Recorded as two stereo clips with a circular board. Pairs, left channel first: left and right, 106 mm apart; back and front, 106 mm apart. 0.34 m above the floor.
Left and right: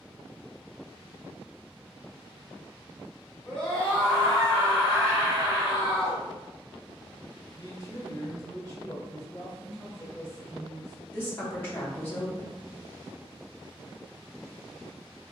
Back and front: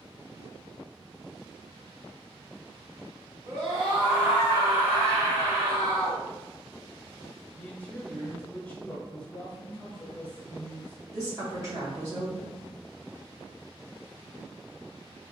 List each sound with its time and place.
3.5 s a scream: 15° left, 1.7 m; by 6.2 s 25° left, 3 m
7.6 s a man speaking: 120° left, 1.2 m
11.1 s a woman speaking: 40° left, 1.9 m